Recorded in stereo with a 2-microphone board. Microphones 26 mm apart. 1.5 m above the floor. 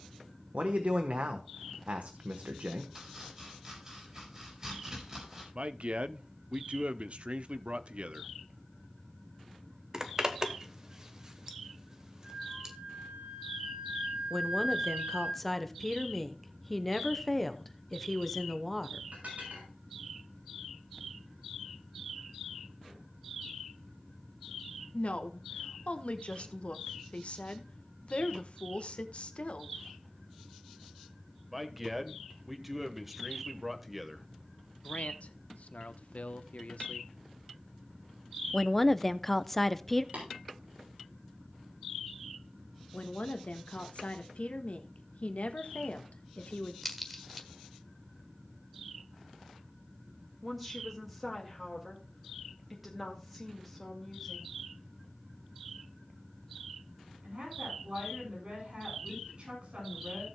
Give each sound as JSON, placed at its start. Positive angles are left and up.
{"t": 0.5, "sound": "a man speaking", "side_deg": -65, "distance_m": 1.1}
{"t": 3.0, "sound": "chopping", "side_deg": -25, "distance_m": 4.5}
{"t": 5.5, "sound": "a man speaking", "side_deg": -50, "distance_m": 0.6}
{"t": 9.9, "sound": "a zipper", "side_deg": -25, "distance_m": 1.1}
{"t": 12.2, "sound": "a flute", "side_deg": -80, "distance_m": 8.5}
{"t": 14.3, "sound": "a woman speaking", "side_deg": 5, "distance_m": 0.9}
{"t": 19.1, "sound": "dishes clattering", "side_deg": -85, "distance_m": 6.0}
{"t": 24.9, "sound": "a woman speaking", "side_deg": 55, "distance_m": 1.3}
{"t": 31.5, "sound": "a man speaking", "side_deg": -5, "distance_m": 1.2}
{"t": 34.8, "sound": "a man speaking", "side_deg": 65, "distance_m": 0.8}
{"t": 38.5, "sound": "a woman speaking", "side_deg": 10, "distance_m": 0.5}
{"t": 40.1, "sound": "tapping", "side_deg": -80, "distance_m": 7.0}
{"t": 42.9, "sound": "a woman speaking", "side_deg": 65, "distance_m": 1.3}
{"t": 46.8, "sound": "a crack", "side_deg": 5, "distance_m": 1.4}
{"t": 50.4, "sound": "a woman speaking", "side_deg": 0, "distance_m": 1.9}
{"t": 57.2, "sound": "a woman speaking", "side_deg": -45, "distance_m": 8.5}